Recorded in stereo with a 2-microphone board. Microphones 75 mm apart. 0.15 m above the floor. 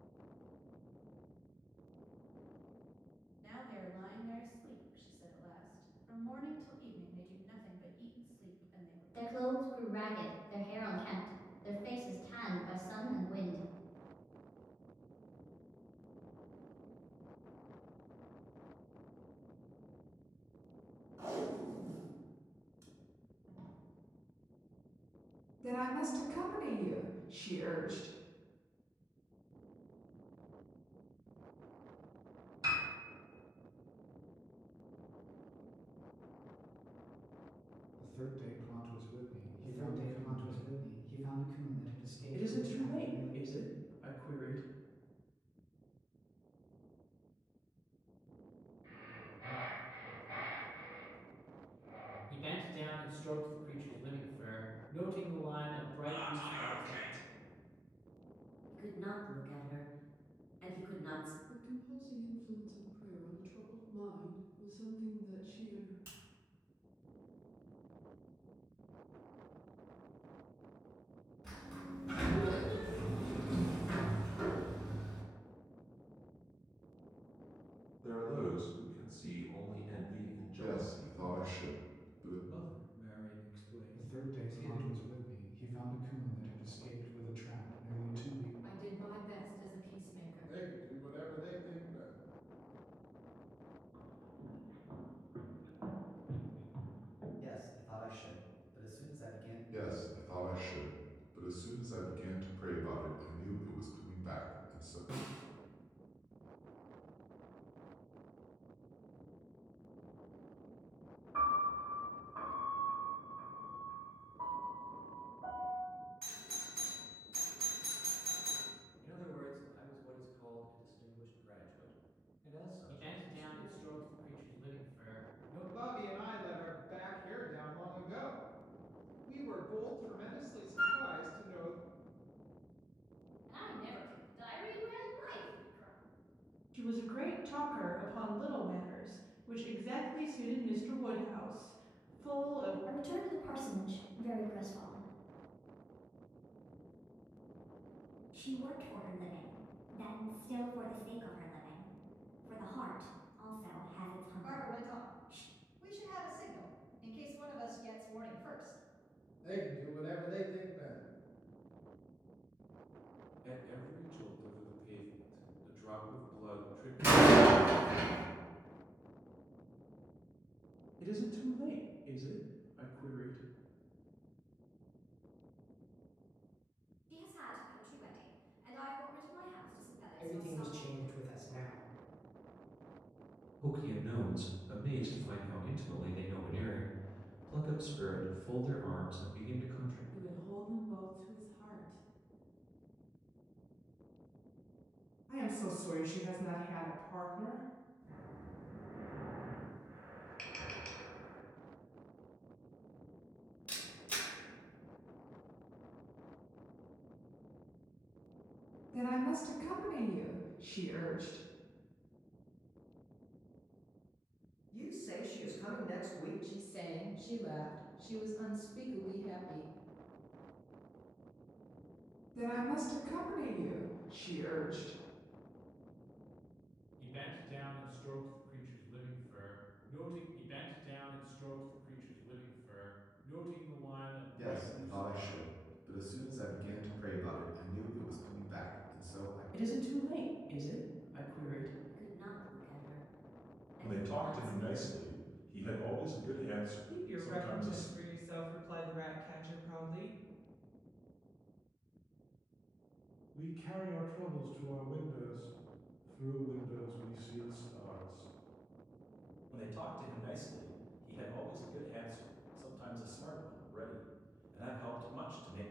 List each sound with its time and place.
3.4 s a woman speaking: 35° right (ahead or behind), 1.8 m
9.1 s a woman speaking: 30° left (ahead or behind), 1.4 m
21.2 s tape being pulled: 45° right (ahead or behind), 0.6 m
25.6 s a woman speaking: 5° right (ahead or behind), 1.0 m
32.6 s a piano: 60° right (ahead or behind), 1.0 m
38.0 s a man speaking: 10° right (ahead or behind), 1.2 m
39.6 s a man speaking: 5° left (ahead or behind), 1.7 m
42.3 s a woman speaking: 15° left (ahead or behind), 1.4 m
48.8 s breathing: 60° right (ahead or behind), 1.5 m
52.3 s a man speaking: 15° left (ahead or behind), 1.3 m
56.1 s whispering: 35° right (ahead or behind), 1.6 m
58.7 s a woman speaking: 15° left (ahead or behind), 1.5 m
61.5 s a woman speaking: 20° right (ahead or behind), 1.1 m
66.0 s a finger snap: 35° right (ahead or behind), 1.8 m
71.4 s a sliding door: 5° left (ahead or behind), 0.7 m
78.0 s a man speaking: 15° left (ahead or behind), 1.4 m
80.6 s a man speaking: 45° right (ahead or behind), 1.9 m
82.5 s a man speaking: 5° left (ahead or behind), 1.1 m
83.9 s a man speaking: 10° left (ahead or behind), 1.3 m
88.6 s a woman speaking: 35° left (ahead or behind), 1.3 m
90.5 s a man speaking: 30° right (ahead or behind), 1.9 m
93.9 s footsteps: 75° right (ahead or behind), 1.2 m; by 97.3 s 20° left (ahead or behind), 0.9 m
97.4 s a man speaking: 30° left (ahead or behind), 1.3 m
99.7 s a man speaking: 20° right (ahead or behind), 1.1 m
105.1 s a snare drum: 10° right (ahead or behind), 1.0 m
111.3 s a piano: 50° right (ahead or behind), 1.6 m
116.2 s a doorbell: 20° left (ahead or behind), 1.7 m
119.0 s a man speaking: 20° left (ahead or behind), 1.5 m
122.9 s a man speaking: 10° right (ahead or behind), 1.5 m
125.7 s a woman speaking: 20° right (ahead or behind), 1.0 m
130.8 s a flute: 20° left (ahead or behind), 1.3 m
133.5 s a woman speaking: 5° right (ahead or behind), 1.5 m
136.7 s a woman speaking: 15° right (ahead or behind), 1.1 m
142.9 s a woman speaking: 10° left (ahead or behind), 1.1 m
148.3 s a woman speaking: 25° right (ahead or behind), 1.3 m
154.4 s a woman speaking: 15° right (ahead or behind), 1.0 m
159.4 s a man speaking: 15° left (ahead or behind), 1.3 m
163.4 s a man speaking: 20° right (ahead or behind), 1.2 m
167.0 s a door slam: 35° right (ahead or behind), 1.7 m
171.0 s a woman speaking: 30° right (ahead or behind), 1.8 m
177.1 s a woman speaking: 25° right (ahead or behind), 1.2 m
180.2 s a man speaking: centre (ahead or behind), 1.1 m
183.6 s a man speaking: 15° right (ahead or behind), 1.3 m
190.1 s a woman speaking: 25° left (ahead or behind), 1.2 m
195.3 s a woman speaking: 30° left (ahead or behind), 1.1 m
198.0 s breathing: 35° right (ahead or behind), 0.9 m
200.4 s tapping: 15° left (ahead or behind), 0.6 m
203.7 s a camera shutter: 20° left (ahead or behind), 0.8 m
208.9 s a woman speaking: 20° left (ahead or behind), 1.0 m
214.7 s a man speaking: 35° left (ahead or behind), 1.5 m
216.4 s a woman speaking: 10° left (ahead or behind), 1.1 m
222.3 s a woman speaking: centre (ahead or behind), 1.3 m
227.0 s a man speaking: 10° right (ahead or behind), 1.1 m
230.3 s a man speaking: 5° left (ahead or behind), 1.2 m
234.4 s a man speaking: 25° right (ahead or behind), 2.0 m
239.5 s a woman speaking: centre (ahead or behind), 1.0 m
241.9 s a woman speaking: 20° right (ahead or behind), 1.1 m
243.8 s a man speaking: 20° left (ahead or behind), 1.7 m
246.9 s a woman speaking: 40° right (ahead or behind), 1.9 m
253.3 s a man speaking: 5° right (ahead or behind), 1.4 m
259.5 s a man speaking: 25° right (ahead or behind), 1.1 m